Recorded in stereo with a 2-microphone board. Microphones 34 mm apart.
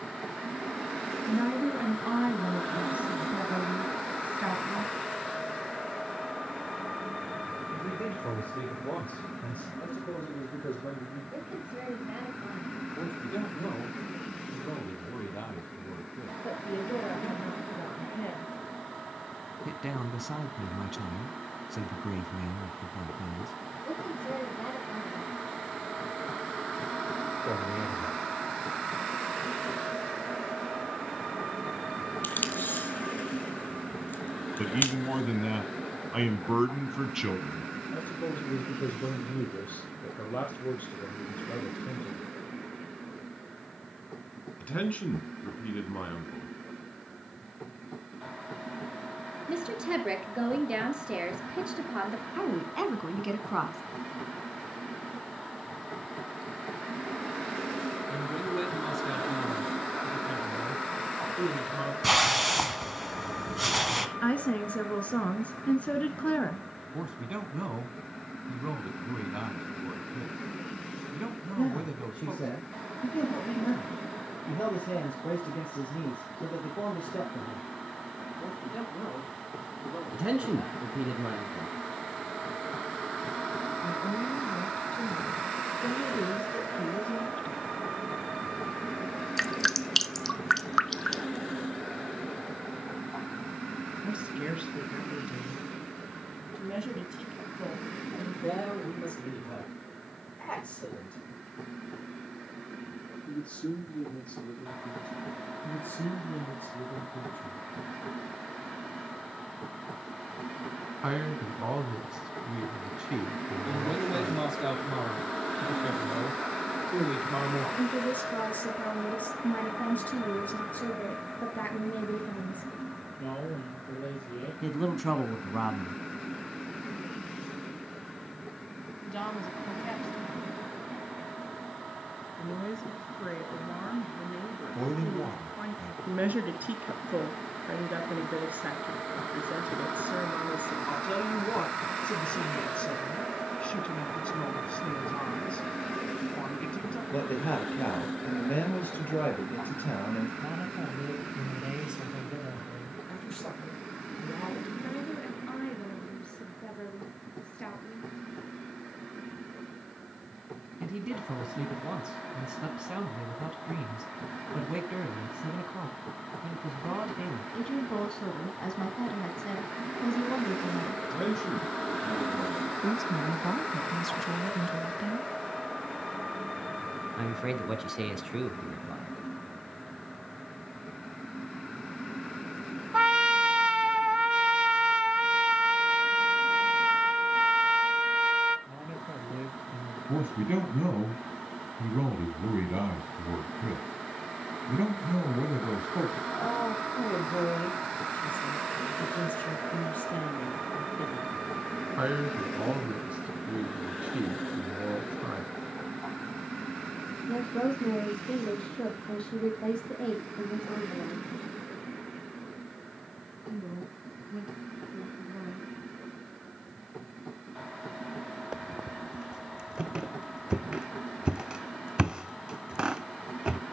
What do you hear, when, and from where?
1.3 s a woman speaking: 50° right (ahead or behind), 3 m
7.7 s a man speaking: 50° left (ahead or behind), 7 m
9.8 s a man speaking: 70° left (ahead or behind), 5 m
11.3 s a woman speaking: 35° right (ahead or behind), 3.5 m
13.0 s a man speaking: 65° left (ahead or behind), 4.5 m
16.4 s a woman speaking: 70° left (ahead or behind), 3 m
19.6 s a man speaking: 5° right (ahead or behind), 1.1 m
23.9 s a woman speaking: 30° left (ahead or behind), 7 m
27.4 s a man speaking: 30° right (ahead or behind), 3 m
32.2 s tape being pulled: 70° left (ahead or behind), 1.0 m
34.6 s a man speaking: 15° right (ahead or behind), 1.4 m
37.9 s a man speaking: 60° left (ahead or behind), 5 m
44.6 s a man speaking: 40° left (ahead or behind), 2 m
49.5 s a woman speaking: 25° right (ahead or behind), 3.5 m
52.4 s a woman speaking: 5° right (ahead or behind), 2.0 m
58.1 s a man speaking: centre (ahead or behind), 2 m
62.0 s a whoosh: 5° right (ahead or behind), 1.7 m
64.2 s a woman speaking: 40° left (ahead or behind), 1.8 m
66.9 s a man speaking: 30° right (ahead or behind), 1.7 m
71.6 s a man speaking: 50° left (ahead or behind), 4 m
78.4 s a man speaking: 35° left (ahead or behind), 7.5 m
80.1 s a man speaking: 30° right (ahead or behind), 1.6 m
83.8 s a woman speaking: 40° left (ahead or behind), 2 m
89.4 s dripping: 10° left (ahead or behind), 0.8 m
94.0 s a woman speaking: 35° right (ahead or behind), 2 m
96.5 s a woman speaking: 20° right (ahead or behind), 5.5 m
98.4 s a man speaking: 35° left (ahead or behind), 8 m
103.3 s a man speaking: 35° left (ahead or behind), 8 m
105.6 s a man speaking: 65° left (ahead or behind), 5 m
111.0 s a man speaking: 25° right (ahead or behind), 1.6 m
113.6 s a man speaking: 15° right (ahead or behind), 5 m
117.8 s a woman speaking: 50° left (ahead or behind), 2.5 m
123.2 s a man speaking: 60° left (ahead or behind), 4 m
124.6 s a man speaking: centre (ahead or behind), 1.0 m
129.0 s a woman speaking: 20° left (ahead or behind), 1.5 m
132.4 s a woman speaking: 20° left (ahead or behind), 2.5 m
134.8 s a man speaking: centre (ahead or behind), 4 m
136.1 s a woman speaking: 60° right (ahead or behind), 1.9 m
140.9 s a woman speaking: 35° left (ahead or behind), 1.9 m
147.1 s a man speaking: 60° left (ahead or behind), 3.5 m
150.4 s a man speaking: 25° right (ahead or behind), 4 m
153.1 s a man speaking: 15° left (ahead or behind), 6 m
154.8 s a woman speaking: 30° left (ahead or behind), 3 m
160.8 s a man speaking: 25° right (ahead or behind), 1.6 m
167.5 s a woman speaking: 25° left (ahead or behind), 1.4 m
171.0 s a man speaking: 10° left (ahead or behind), 6.5 m
172.8 s a woman speaking: centre (ahead or behind), 1.0 m
177.2 s a man speaking: 10° right (ahead or behind), 1.4 m
182.9 s a trumpet: 35° right (ahead or behind), 0.7 m
188.7 s a man speaking: 30° right (ahead or behind), 2.5 m
190.1 s a man speaking: 55° right (ahead or behind), 2.5 m
196.3 s a woman speaking: 70° left (ahead or behind), 4.5 m
202.0 s a man speaking: 45° right (ahead or behind), 1.6 m
207.3 s a woman speaking: 30° left (ahead or behind), 7 m
213.5 s a woman speaking: 30° right (ahead or behind), 2.5 m
218.5 s a squeak: 25° right (ahead or behind), 0.6 m